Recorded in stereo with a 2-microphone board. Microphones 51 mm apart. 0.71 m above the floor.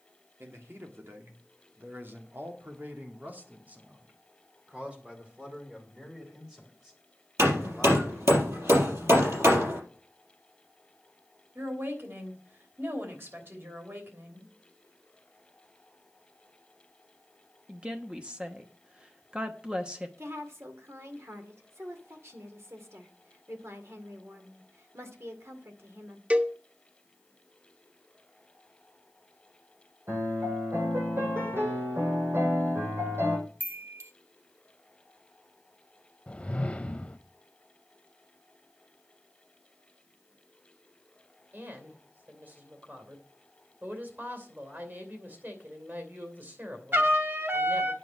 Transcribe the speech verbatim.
In the heat of the day, there is an all-pervading rustling sound caused by the fluttering of myriad insects. Your awakening. No one expected your awakening. Again we say, God bless him. To have so kind-hearted, so affectionate a sister, replied Henry warmly, must be a comfort to him. Anne, said Missus Micawber, though it is possible I may be mistaken in my view of the ceremony, I never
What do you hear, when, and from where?
0.4 s a man speaking: 60° right (ahead or behind), 2 m; by 8.4 s 10° right (ahead or behind), 4 m
7.4 s hammering: 65° right (ahead or behind), 4 m
11.6 s a woman speaking: 55° right (ahead or behind), 3 m
17.7 s a woman speaking: 25° right (ahead or behind), 0.9 m
20.2 s a woman speaking: 70° right (ahead or behind), 1.9 m
26.3 s a cowbell: 30° right (ahead or behind), 0.6 m
30.1 s a piano: 60° right (ahead or behind), 6.5 m
33.6 s a chime: 75° right (ahead or behind), 1.2 m
36.3 s a whoosh: 25° left (ahead or behind), 0.6 m
41.5 s a woman speaking: 45° right (ahead or behind), 2.5 m
46.9 s a trumpet: 50° right (ahead or behind), 1.3 m